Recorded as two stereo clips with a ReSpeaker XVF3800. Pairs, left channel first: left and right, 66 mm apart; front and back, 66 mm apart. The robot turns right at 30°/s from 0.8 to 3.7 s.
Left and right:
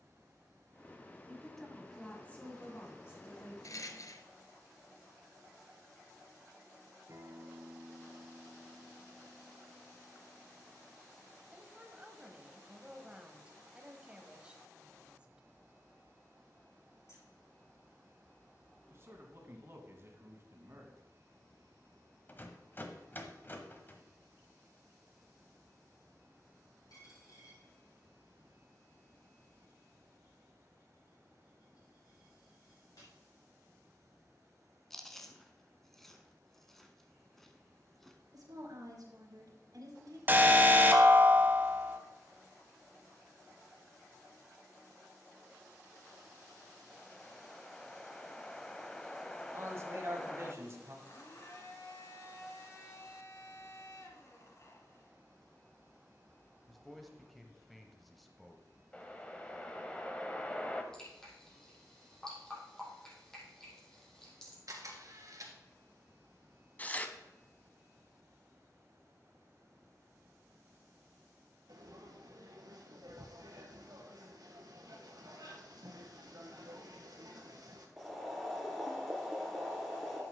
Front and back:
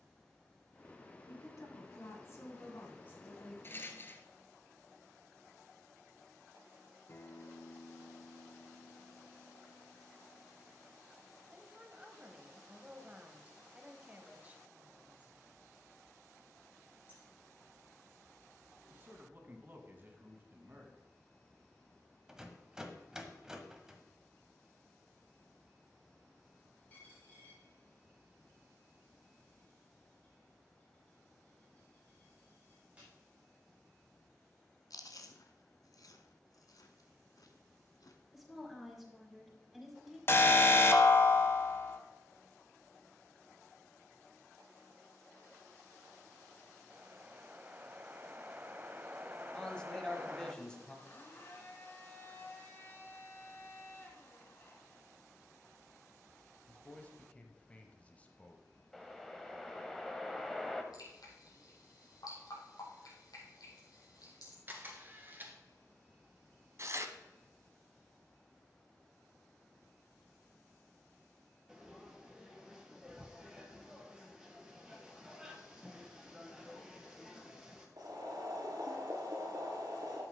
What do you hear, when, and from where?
1.3 s a woman speaking: 5° right, 2.5 m; by 3.5 s 65° left, 2.5 m
3.6 s a rattle: 50° left, 0.9 m; by 4.3 s 55° left, 0.9 m
7.1 s a guitar: 50° right, 1.6 m
11.5 s a woman speaking: 145° right, 1.2 m
17.1 s keys jangling: 50° left, 3.5 m
18.9 s a man speaking: 130° right, 2.0 m
22.3 s a rattle: 110° left, 1.1 m
26.9 s a dropped coin: 65° left, 4.5 m
33.0 s a snare drum: 110° left, 4 m
34.9 s chewing: 5° left, 1.0 m
38.3 s a woman speaking: 90° right, 3.5 m
40.3 s an alarm: 40° right, 0.9 m
46.9 s a whoosh: 160° left, 0.6 m
49.5 s a man speaking: 70° right, 1.5 m
51.0 s a blender: 50° left, 1.9 m
56.7 s a man speaking: straight ahead, 1.0 m
58.9 s a whoosh: 80° left, 1.1 m
60.9 s dripping: 5° left, 3.5 m
64.7 s a camera shutter: 120° right, 1.7 m
66.8 s tearing paper: 150° left, 0.8 m
71.7 s frying: 100° right, 1.9 m
78.0 s boiling: 175° left, 1.9 m